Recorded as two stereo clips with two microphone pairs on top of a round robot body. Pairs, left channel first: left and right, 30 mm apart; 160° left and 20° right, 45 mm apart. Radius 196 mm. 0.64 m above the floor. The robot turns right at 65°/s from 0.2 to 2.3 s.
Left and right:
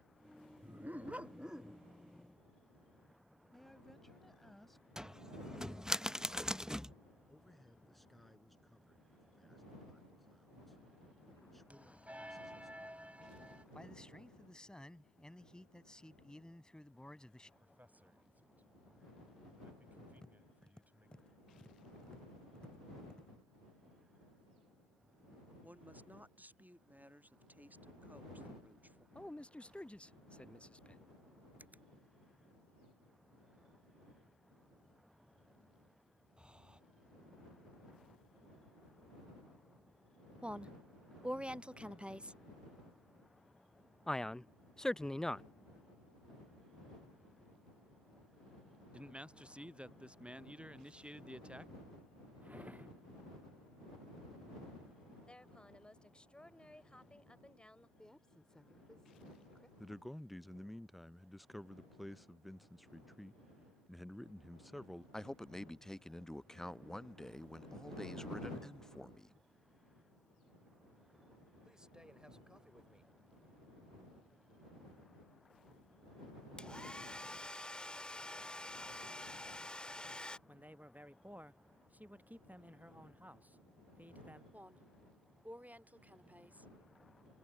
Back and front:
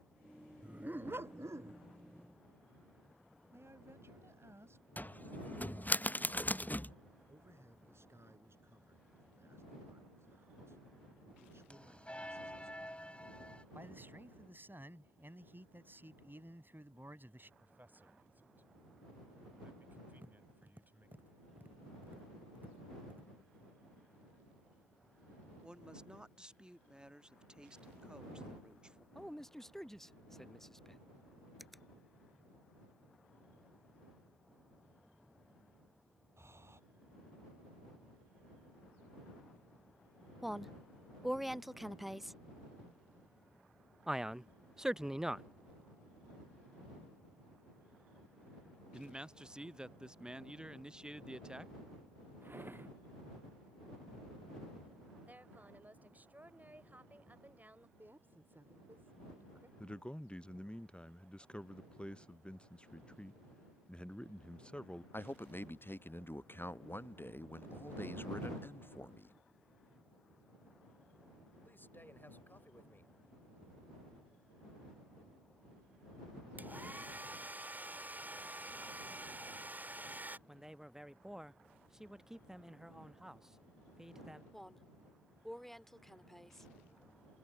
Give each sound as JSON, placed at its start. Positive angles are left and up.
{"t": 0.6, "sound": "a dog barking", "azimuth_deg": -85}
{"t": 3.5, "sound": "a woman speaking", "azimuth_deg": 5}
{"t": 5.0, "sound": "a cupboard door", "azimuth_deg": -165}
{"t": 7.3, "sound": "a man speaking", "azimuth_deg": 5}
{"t": 11.7, "sound": "a bell", "azimuth_deg": -135}
{"t": 13.8, "sound": "a man speaking", "azimuth_deg": 25}
{"t": 17.6, "sound": "a man speaking", "azimuth_deg": -65}
{"t": 20.2, "sound": "tapping", "azimuth_deg": 30}
{"t": 25.6, "sound": "a woman speaking", "azimuth_deg": -90}
{"t": 29.1, "sound": "a man speaking", "azimuth_deg": 85}
{"t": 31.6, "sound": "a finger snap", "azimuth_deg": -110}
{"t": 36.4, "sound": "breathing", "azimuth_deg": -35}
{"t": 40.4, "sound": "a woman speaking", "azimuth_deg": -110}
{"t": 44.1, "sound": "a man speaking", "azimuth_deg": 55}
{"t": 48.9, "sound": "a man speaking", "azimuth_deg": -80}
{"t": 52.4, "sound": "a drawer", "azimuth_deg": -60}
{"t": 55.3, "sound": "a woman speaking", "azimuth_deg": 35}
{"t": 58.0, "sound": "a woman speaking", "azimuth_deg": 20}
{"t": 59.8, "sound": "a man speaking", "azimuth_deg": 160}
{"t": 65.1, "sound": "a man speaking", "azimuth_deg": 150}
{"t": 71.7, "sound": "a man speaking", "azimuth_deg": -155}
{"t": 76.6, "sound": "a hair dryer", "azimuth_deg": 30}
{"t": 80.5, "sound": "a man speaking", "azimuth_deg": -100}
{"t": 84.5, "sound": "a woman speaking", "azimuth_deg": -115}